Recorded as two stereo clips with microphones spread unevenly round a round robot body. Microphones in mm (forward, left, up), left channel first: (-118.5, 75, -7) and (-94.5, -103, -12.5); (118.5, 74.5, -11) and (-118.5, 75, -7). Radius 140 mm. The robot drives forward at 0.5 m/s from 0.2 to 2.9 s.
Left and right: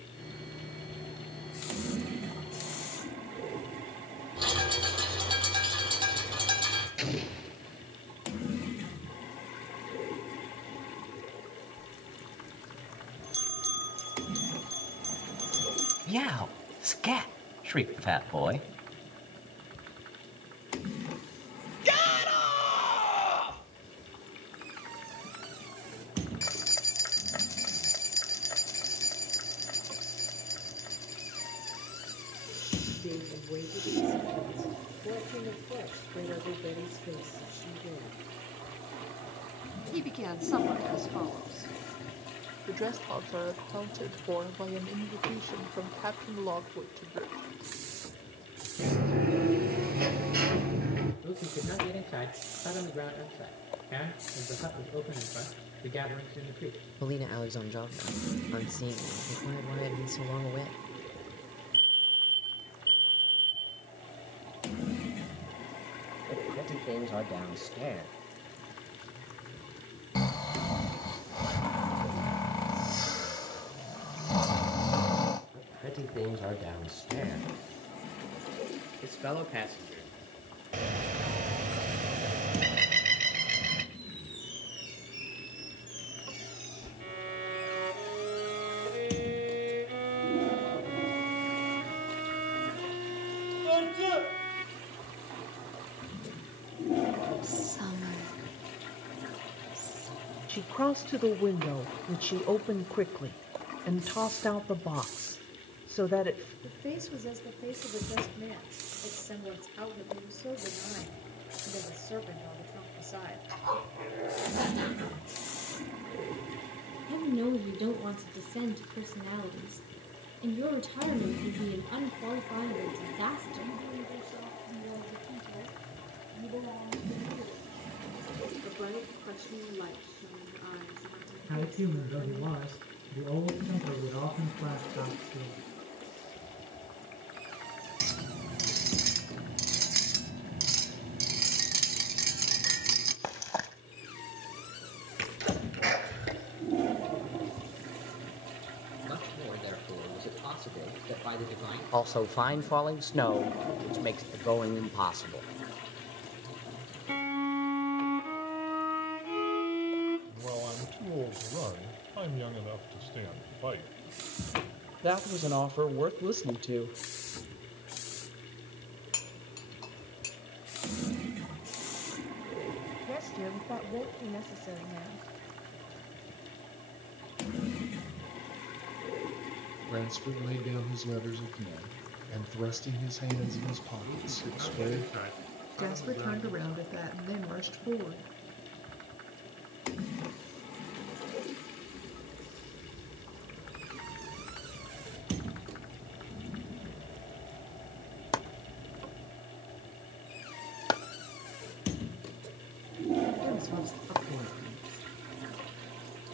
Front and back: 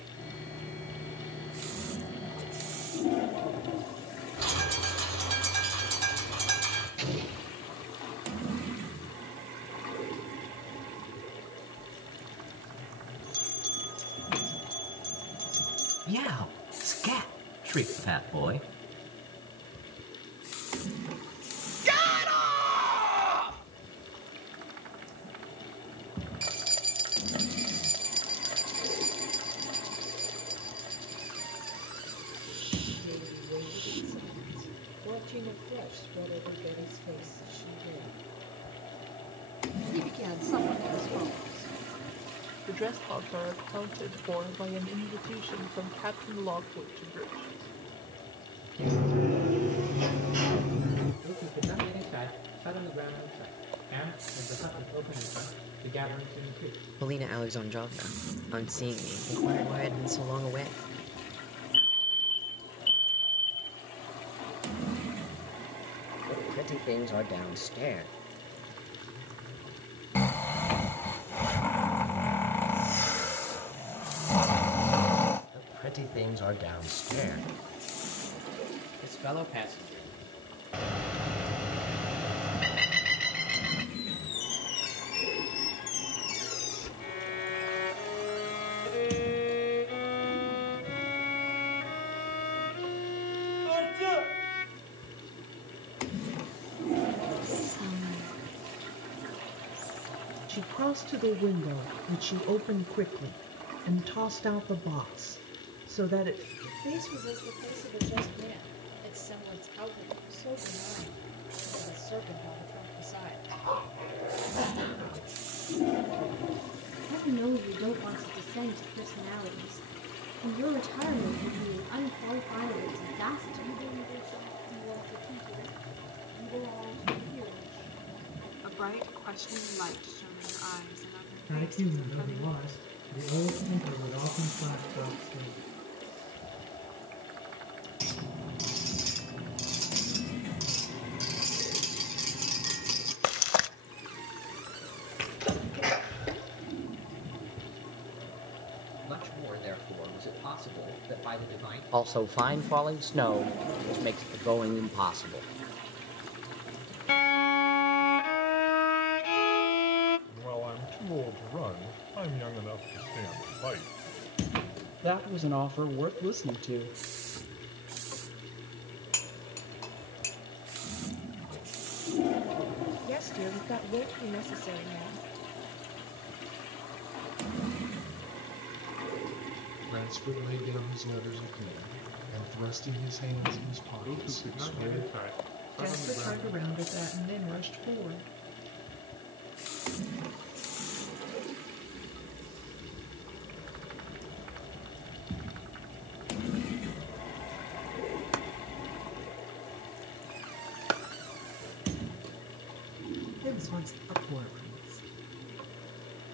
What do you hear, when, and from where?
4.4 s a bird: 145° right, 5.5 m
7.0 s an explosion: 170° right, 4 m
11.8 s a bell: 135° right, 6 m
16.1 s a man speaking: 165° right, 2.5 m
21.9 s a shout: 140° left, 1.8 m
26.4 s keys jangling: 145° left, 0.6 m
33.0 s a woman speaking: 175° left, 7 m
39.9 s a woman speaking: 170° right, 3 m
42.7 s a woman speaking: 105° right, 0.9 m
48.8 s a sliding door: 115° right, 2.5 m
51.2 s a man speaking: 170° left, 5 m
57.0 s a man speaking: 95° left, 0.8 m
61.7 s a fire alarm: 20° right, 2 m
66.3 s a man speaking: 5° left, 1.1 m
70.2 s snoring: 65° left, 0.7 m
75.5 s a man speaking: 5° left, 1.9 m
79.0 s a man speaking: 165° right, 6 m
80.7 s a bird: 95° right, 1.6 m
83.9 s a squeak: 5° right, 1.8 m
87.0 s a violin: 50° right, 1.7 m
93.7 s a scream: 145° right, 10 m
97.4 s whispering: 120° right, 0.9 m
100.5 s a woman speaking: straight behind, 1.2 m
106.6 s a woman speaking: 155° right, 6.5 m
113.5 s a zipper: 115° right, 9.5 m
117.1 s a woman speaking: 140° right, 4.5 m
123.6 s a woman speaking: 95° right, 5 m
128.6 s a woman speaking: 15° right, 2.5 m
131.5 s a man speaking: 65° right, 4 m
138.0 s a clink: 110° right, 1.8 m
143.2 s frying: 20° left, 0.7 m
145.2 s a sneeze: 95° right, 7.5 m
149.1 s a man speaking: 140° right, 7.5 m
151.9 s a man speaking: 135° left, 1.0 m
157.1 s a violin: straight ahead, 0.7 m
160.3 s a man speaking: 70° right, 1.3 m
165.0 s a woman speaking: 120° right, 1.5 m
169.1 s cutlery clinking: 55° left, 0.7 m
173.1 s a woman speaking: 5° left, 1.2 m
179.9 s a man speaking: 155° right, 8 m
184.1 s a man speaking: 105° right, 3.5 m
185.8 s a woman speaking: 155° right, 4.5 m
191.8 s a crack: 70° right, 4.5 m
198.3 s chopping: 165° left, 1.1 m
203.4 s a woman speaking: 145° right, 5 m